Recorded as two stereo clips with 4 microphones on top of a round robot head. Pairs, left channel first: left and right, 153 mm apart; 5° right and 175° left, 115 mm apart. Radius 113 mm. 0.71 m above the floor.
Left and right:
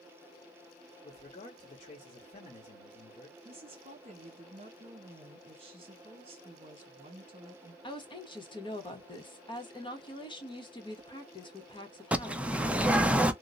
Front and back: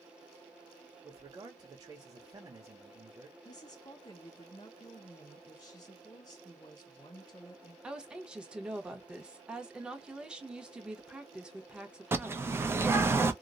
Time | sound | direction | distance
1.0 | a man speaking | 125° left | 1.1 m
3.5 | a woman speaking | 55° right | 1.5 m
7.8 | a woman speaking | 100° left | 1.0 m
12.1 | a bird | 160° right | 0.5 m